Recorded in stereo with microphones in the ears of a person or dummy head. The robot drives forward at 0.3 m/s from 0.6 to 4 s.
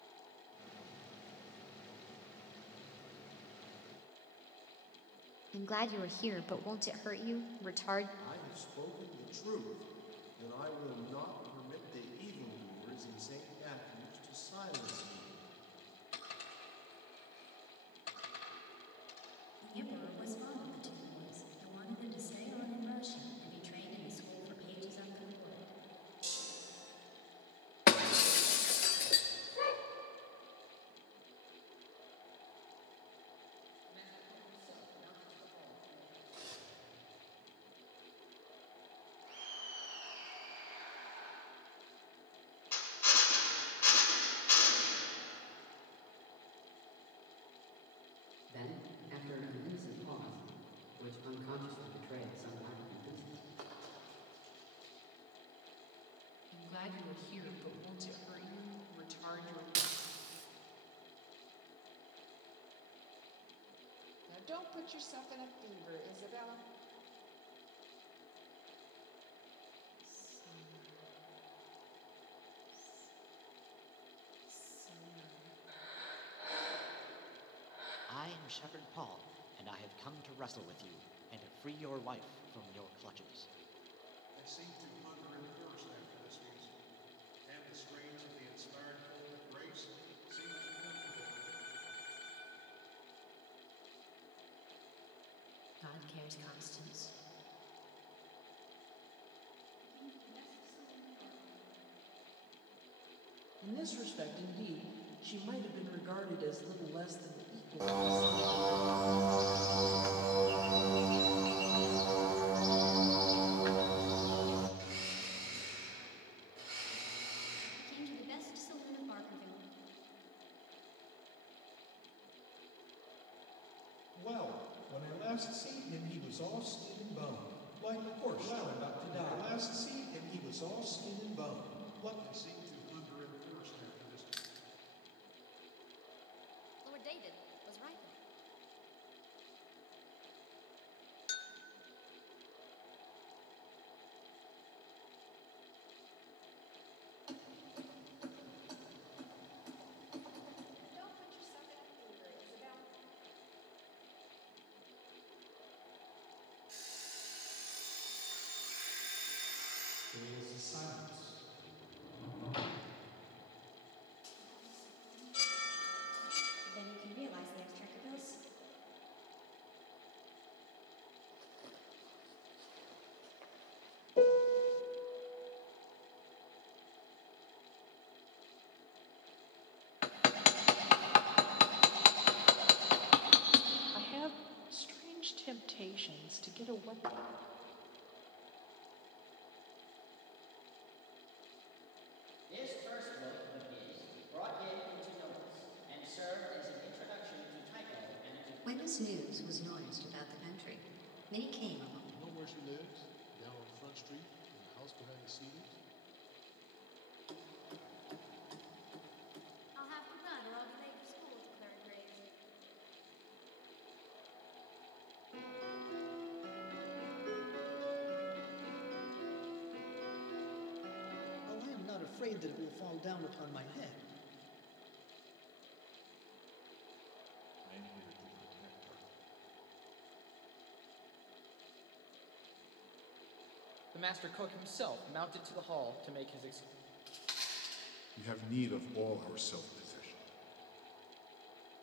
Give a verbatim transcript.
I'm glad you are here, but won't it hurt you, retard? I have spoken the truth, and I will not permit the evildoers in Saint Matthew's to silence me. The Emperor was fond of the two boys and wanted them to stay on in Russia and be trained in the school for pages of the Lord. Then, after an innocent pause, which unconsciously betrayed some lack of enthusiasm, I'm glad you are here, but won't it hurt you, retard your life? Now don't put yourself in a fever, Isabella. I am Shepherd Paul, and I have come to wrestle with you, and to free your wife from your clutches. I seem to hunger and thirst after this music, and the strains of the inspired poem of grace seem to cultivate. God cares, Constance. In this respect, indeed, she might have been regarded as little less than equal to came to the best saloon of Barkerville. Well, when I last seen him, he was all skin and bone. Like, of course, well, about to die. When I last seen him, he was all skin and bone. Like, I seem to hunger and thirst after this. Lord David was right there. Don't put yourself in a fever, Isabel. There was a silence. Then you can realize the extractor bills. I have strange temptations to get away. This first book of his brought him into notice and served as an introduction to Tycho and to... When this news was noised about the country, many came along. You know where she lives? Down on Front Street, in the house behind the cedars? I'll have to run or I'll be late for school to third grade. Afraid that it will fall down upon my head. I am here to protect her. The master cook himself mounted to the hall to make his excuse. We have need of all our self-possession.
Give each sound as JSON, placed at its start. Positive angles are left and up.
{"t": 5.5, "sound": "a woman speaking", "side_deg": 10, "distance_m": 0.5}
{"t": 8.2, "sound": "a man speaking", "side_deg": 75, "distance_m": 2.5}
{"t": 14.7, "sound": "a dropped coin", "side_deg": 45, "distance_m": 3.5}
{"t": 19.6, "sound": "a woman speaking", "side_deg": 70, "distance_m": 4.0}
{"t": 26.2, "sound": "a chime", "side_deg": -40, "distance_m": 3.0}
{"t": 27.9, "sound": "breaking glass", "side_deg": 40, "distance_m": 0.9}
{"t": 33.9, "sound": "a man speaking", "side_deg": -40, "distance_m": 3.5}
{"t": 36.3, "sound": "cutlery clinking", "side_deg": -25, "distance_m": 2.5}
{"t": 39.2, "sound": "laughter", "side_deg": -35, "distance_m": 6.0}
{"t": 42.7, "sound": "a drill", "side_deg": 15, "distance_m": 3.0}
{"t": 48.5, "sound": "a man speaking", "side_deg": -65, "distance_m": 6.5}
{"t": 53.3, "sound": "running footsteps", "side_deg": -60, "distance_m": 5.0}
{"t": 56.5, "sound": "a woman speaking", "side_deg": 80, "distance_m": 2.5}
{"t": 59.8, "sound": "dishes clattering", "side_deg": -45, "distance_m": 1.0}
{"t": 64.3, "sound": "a woman speaking", "side_deg": -25, "distance_m": 1.1}
{"t": 70.0, "sound": "whispering", "side_deg": -15, "distance_m": 1.6}
{"t": 75.7, "sound": "breathing", "side_deg": -15, "distance_m": 5.5}
{"t": 78.1, "sound": "a man speaking", "side_deg": 0, "distance_m": 0.6}
{"t": 84.3, "sound": "a man speaking", "side_deg": -85, "distance_m": 4.5}
{"t": 90.3, "sound": "a phone ringing", "side_deg": 65, "distance_m": 4.0}
{"t": 95.8, "sound": "a woman speaking", "side_deg": 90, "distance_m": 1.9}
{"t": 99.8, "sound": "a woman speaking", "side_deg": -65, "distance_m": 4.5}
{"t": 103.6, "sound": "a woman speaking", "side_deg": -20, "distance_m": 1.8}
{"t": 107.8, "sound": "a bird", "side_deg": -15, "distance_m": 0.7}
{"t": 114.8, "sound": "a blender", "side_deg": -60, "distance_m": 5.5}
{"t": 117.8, "sound": "a woman speaking", "side_deg": 70, "distance_m": 2.0}
{"t": 124.2, "sound": "a man speaking", "side_deg": 40, "distance_m": 3.0}
{"t": 128.4, "sound": "a man speaking", "side_deg": -25, "distance_m": 5.0}
{"t": 132.2, "sound": "a man speaking", "side_deg": -65, "distance_m": 5.0}
{"t": 134.3, "sound": "chewing", "side_deg": 5, "distance_m": 0.6}
{"t": 136.8, "sound": "a woman speaking", "side_deg": 45, "distance_m": 0.7}
{"t": 141.3, "sound": "a bell", "side_deg": 30, "distance_m": 0.8}
{"t": 147.3, "sound": "keys jangling", "side_deg": -25, "distance_m": 1.9}
{"t": 150.8, "sound": "a woman speaking", "side_deg": -10, "distance_m": 4.0}
{"t": 156.7, "sound": "an alarm clock", "side_deg": -70, "distance_m": 6.5}
{"t": 160.1, "sound": "a man speaking", "side_deg": -60, "distance_m": 5.0}
{"t": 161.6, "sound": "a sliding door", "side_deg": 25, "distance_m": 0.6}
{"t": 164.2, "sound": "a chime", "side_deg": 30, "distance_m": 3.0}
{"t": 166.6, "sound": "a woman speaking", "side_deg": -25, "distance_m": 4.0}
{"t": 171.3, "sound": "footsteps", "side_deg": -35, "distance_m": 3.0}
{"t": 174.2, "sound": "a piano", "side_deg": 35, "distance_m": 0.6}
{"t": 180.0, "sound": "hammering", "side_deg": 40, "distance_m": 0.6}
{"t": 183.9, "sound": "a woman speaking", "side_deg": -10, "distance_m": 0.8}
{"t": 187.0, "sound": "a thud", "side_deg": -25, "distance_m": 3.5}
{"t": 192.5, "sound": "a man speaking", "side_deg": -35, "distance_m": 3.5}
{"t": 198.7, "sound": "a woman speaking", "side_deg": -75, "distance_m": 2.0}
{"t": 202.1, "sound": "a man speaking", "side_deg": 30, "distance_m": 1.0}
{"t": 207.3, "sound": "keys jangling", "side_deg": -35, "distance_m": 1.2}
{"t": 209.8, "sound": "a woman speaking", "side_deg": 70, "distance_m": 1.8}
{"t": 215.3, "sound": "a piano", "side_deg": -65, "distance_m": 6.0}
{"t": 221.5, "sound": "a man speaking", "side_deg": 45, "distance_m": 1.1}
{"t": 227.6, "sound": "a man speaking", "side_deg": -30, "distance_m": 1.2}
{"t": 233.9, "sound": "a man speaking", "side_deg": -30, "distance_m": 0.7}
{"t": 236.7, "sound": "a crack", "side_deg": -10, "distance_m": 6.5}
{"t": 238.2, "sound": "a man speaking", "side_deg": 40, "distance_m": 0.7}